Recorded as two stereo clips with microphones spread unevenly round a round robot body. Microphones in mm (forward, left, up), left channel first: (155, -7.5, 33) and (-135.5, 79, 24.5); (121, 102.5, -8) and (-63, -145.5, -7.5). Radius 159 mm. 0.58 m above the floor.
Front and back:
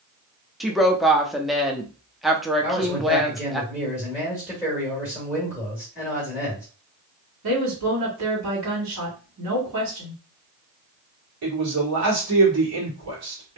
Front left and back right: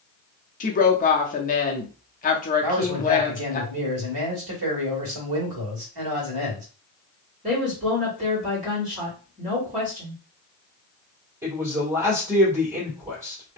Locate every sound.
0.6 s a woman speaking: 75° left, 0.6 m
2.6 s a man speaking: 115° right, 1.8 m
7.4 s a woman speaking: 170° left, 1.7 m
11.4 s a man speaking: 155° left, 2.0 m